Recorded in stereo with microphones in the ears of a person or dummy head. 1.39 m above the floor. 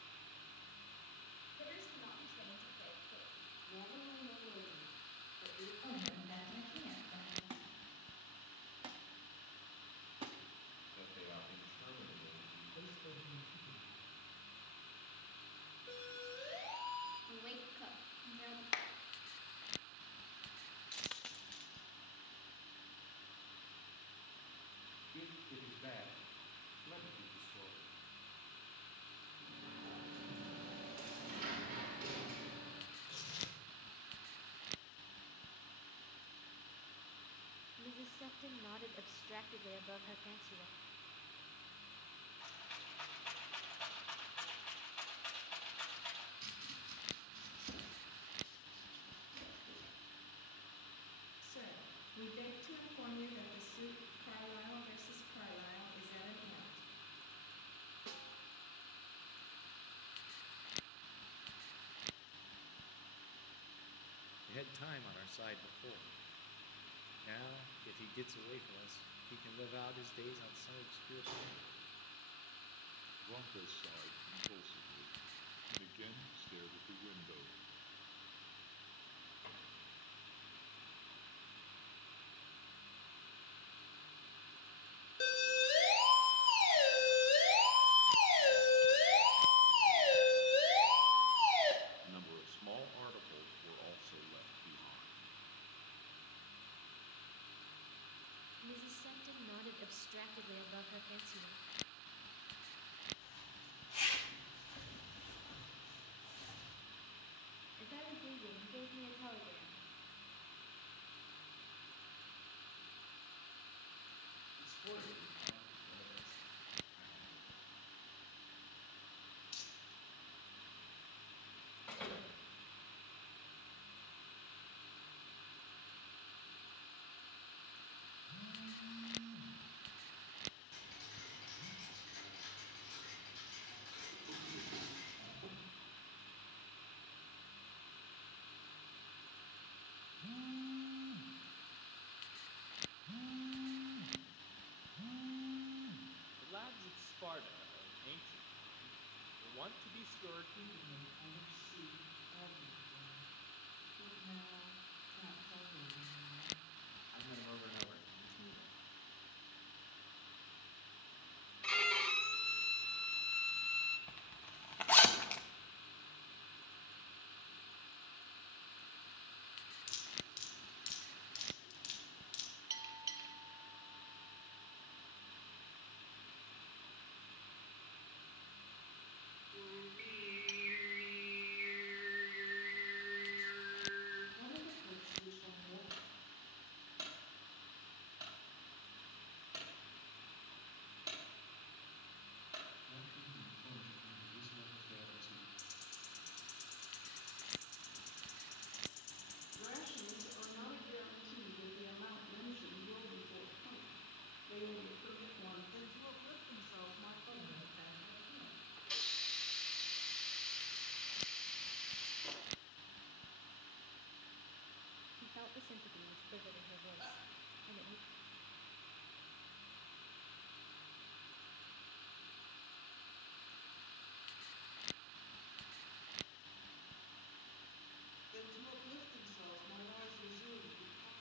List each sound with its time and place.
1.6 s a woman speaking: 55° left (ahead or behind), 6 m; by 3.3 s 45° left (ahead or behind), 7 m
3.7 s a woman speaking: 30° left (ahead or behind), 4 m
5.8 s a woman speaking: 25° left (ahead or behind), 6 m
7.5 s a thud: 25° right (ahead or behind), 1.1 m
10.9 s a man speaking: 45° left (ahead or behind), 6.5 m
12.7 s a man speaking: 75° left (ahead or behind), 9.5 m
15.9 s a siren: 20° left (ahead or behind), 8.5 m
17.3 s a woman speaking: 10° right (ahead or behind), 3.5 m
18.7 s a clap: 50° left (ahead or behind), 1.1 m
20.9 s a dropped coin: 5° left (ahead or behind), 0.8 m
25.1 s a man speaking: 20° left (ahead or behind), 2.5 m
29.4 s a sliding door: 50° right (ahead or behind), 5 m
32.9 s tearing paper: 20° left (ahead or behind), 9 m
37.8 s a woman speaking: 5° left (ahead or behind), 0.5 m
42.4 s a rattle: 10° left (ahead or behind), 8 m
46.4 s chopping: 45° right (ahead or behind), 2.5 m
51.4 s a woman speaking: 75° left (ahead or behind), 7 m
58.1 s a snare drum: 65° right (ahead or behind), 1.1 m
64.5 s a man speaking: 50° left (ahead or behind), 0.7 m
71.2 s a gunshot: 35° right (ahead or behind), 1.4 m
73.2 s a man speaking: 30° right (ahead or behind), 0.7 m
79.4 s a drawer: 55° left (ahead or behind), 9.5 m
85.2 s a siren: 70° left (ahead or behind), 3 m; by 91.8 s 10° left (ahead or behind), 1.9 m
92.0 s a man speaking: 60° right (ahead or behind), 0.9 m
98.6 s a woman speaking: 65° right (ahead or behind), 1.1 m
103.2 s a zipper: 35° left (ahead or behind), 9 m
107.8 s a woman speaking: 5° left (ahead or behind), 2.5 m
114.6 s a man speaking: 70° left (ahead or behind), 3 m
119.5 s crumpling: 30° left (ahead or behind), 3 m
121.9 s a door slam: 10° left (ahead or behind), 8.5 m
128.3 s a phone buzzing: 60° left (ahead or behind), 1.9 m
130.7 s ticking: 65° left (ahead or behind), 5 m
134.1 s a drawer: 80° right, 2.5 m
140.2 s a phone buzzing: 15° right (ahead or behind), 0.8 m
146.4 s a man speaking: 10° right (ahead or behind), 0.9 m
150.6 s a woman speaking: 15° left (ahead or behind), 3 m
157.1 s a man speaking: 85° left, 1.7 m
161.6 s a violin: 5° left (ahead or behind), 1.4 m
164.1 s a zipper: 5° left (ahead or behind), 1.4 m
169.9 s dripping: 35° left (ahead or behind), 1.1 m
172.7 s a bell: 20° right (ahead or behind), 0.6 m
179.5 s singing: 5° right (ahead or behind), 5 m
184.4 s a woman speaking: 45° left (ahead or behind), 3.5 m
185.9 s a clunk: 20° right (ahead or behind), 7 m
192.9 s a man speaking: 30° left (ahead or behind), 8 m
195.6 s ticking: 40° left (ahead or behind), 5.5 m
199.5 s a woman speaking: 35° left (ahead or behind), 3.5 m
205.7 s a woman speaking: 85° left, 1.4 m
207.3 s a woman speaking: 70° right (ahead or behind), 4.5 m
208.8 s a hiss: 5° left (ahead or behind), 0.5 m
215.2 s a woman speaking: 40° right (ahead or behind), 0.5 m
217.0 s a shout: 25° right (ahead or behind), 7.5 m
228.3 s a woman speaking: 45° left (ahead or behind), 3.5 m